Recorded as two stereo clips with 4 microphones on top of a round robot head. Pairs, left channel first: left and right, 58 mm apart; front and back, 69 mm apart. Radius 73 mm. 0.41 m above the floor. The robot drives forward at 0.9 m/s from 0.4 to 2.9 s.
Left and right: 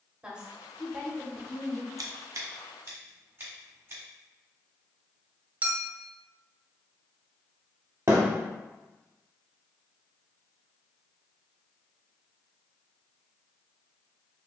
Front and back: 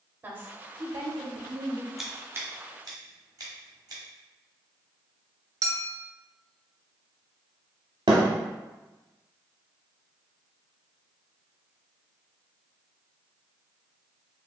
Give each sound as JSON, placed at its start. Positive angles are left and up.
{"t": 0.2, "sound": "a woman speaking", "azimuth_deg": -145, "distance_m": 1.0}
{"t": 2.0, "sound": "scissors", "azimuth_deg": -90, "distance_m": 0.6}
{"t": 5.6, "sound": "a clink", "azimuth_deg": -150, "distance_m": 0.5}
{"t": 8.1, "sound": "a thud", "azimuth_deg": -150, "distance_m": 0.7}